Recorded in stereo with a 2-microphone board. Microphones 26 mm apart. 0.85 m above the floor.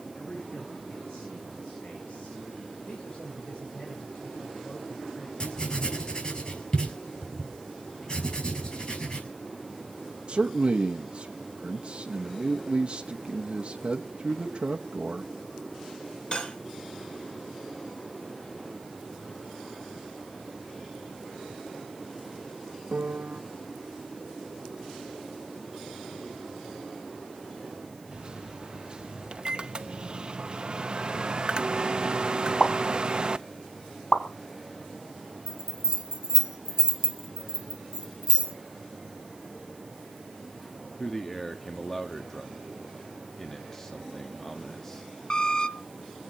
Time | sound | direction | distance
0.1 | a man speaking | 30° left (ahead or behind) | 8.5 m
2.8 | a man speaking | 70° left (ahead or behind) | 4 m
5.4 | writing | 40° left (ahead or behind) | 5 m
10.3 | a man speaking | 40° right (ahead or behind) | 1.0 m
16.3 | cutlery clinking | 40° left (ahead or behind) | 2 m
22.9 | a piano | 70° right (ahead or behind) | 0.6 m
28.1 | a microwave | 40° right (ahead or behind) | 0.6 m
32.6 | a pop | 40° left (ahead or behind) | 2 m
35.5 | a bell | 40° right (ahead or behind) | 1.5 m
41.0 | a man speaking | 15° left (ahead or behind) | 1.1 m
45.3 | a squeak | 35° left (ahead or behind) | 0.7 m